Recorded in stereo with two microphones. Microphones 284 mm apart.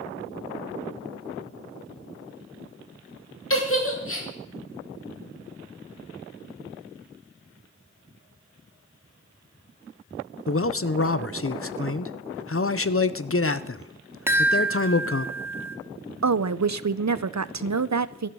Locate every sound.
3.5 s a giggle: 50° left (ahead or behind), 2.5 m
10.5 s a man speaking: 50° left (ahead or behind), 0.6 m
14.3 s a chime: 10° right (ahead or behind), 0.9 m
16.2 s a woman speaking: 70° right (ahead or behind), 0.5 m